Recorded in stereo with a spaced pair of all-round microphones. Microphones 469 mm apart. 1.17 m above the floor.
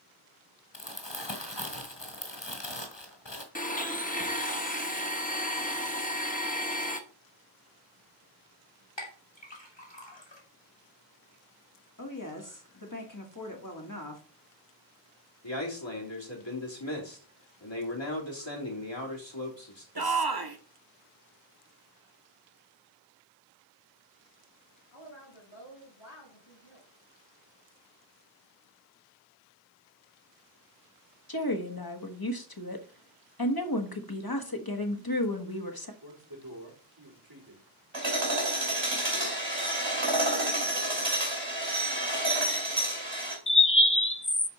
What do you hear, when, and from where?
0.7 s crumpling: 60° left (ahead or behind), 1.9 m
3.5 s a blender: 15° left (ahead or behind), 1.0 m
9.0 s a clink: 65° left (ahead or behind), 2.5 m
12.0 s a woman speaking: 40° left (ahead or behind), 2.5 m
15.4 s a man speaking: 65° left (ahead or behind), 3.5 m
19.9 s a shout: 50° right (ahead or behind), 1.3 m
24.9 s a woman speaking: 80° left, 5 m
31.3 s a woman speaking: 50° left (ahead or behind), 1.4 m
36.0 s a man speaking: 50° right (ahead or behind), 4 m
37.9 s hammering: 70° right (ahead or behind), 3 m
43.5 s a bird: 25° left (ahead or behind), 0.6 m